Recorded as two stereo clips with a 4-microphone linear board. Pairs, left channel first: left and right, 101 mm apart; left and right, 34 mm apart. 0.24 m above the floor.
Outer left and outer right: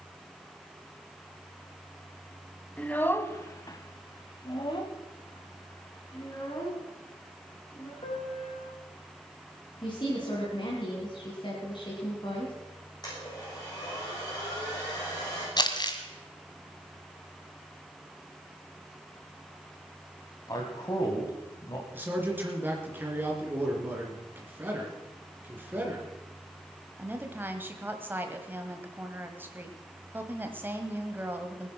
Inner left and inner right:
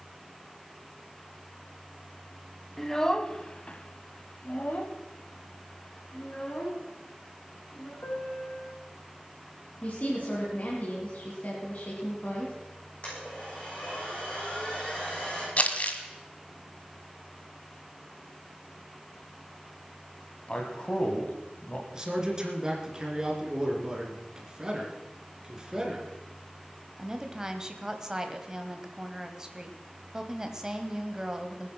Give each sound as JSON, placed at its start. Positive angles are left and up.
{"t": 2.8, "sound": "a child speaking", "side_deg": 15, "distance_m": 1.0}
{"t": 8.0, "sound": "a piano", "side_deg": 75, "distance_m": 5.0}
{"t": 9.8, "sound": "a woman speaking", "side_deg": 50, "distance_m": 2.5}
{"t": 13.0, "sound": "a blender", "side_deg": 40, "distance_m": 9.5}
{"t": 15.6, "sound": "crumpling", "side_deg": 45, "distance_m": 1.5}
{"t": 20.5, "sound": "a man speaking", "side_deg": 40, "distance_m": 1.8}
{"t": 21.9, "sound": "a man speaking", "side_deg": -20, "distance_m": 3.0}
{"t": 27.0, "sound": "a woman speaking", "side_deg": -20, "distance_m": 1.3}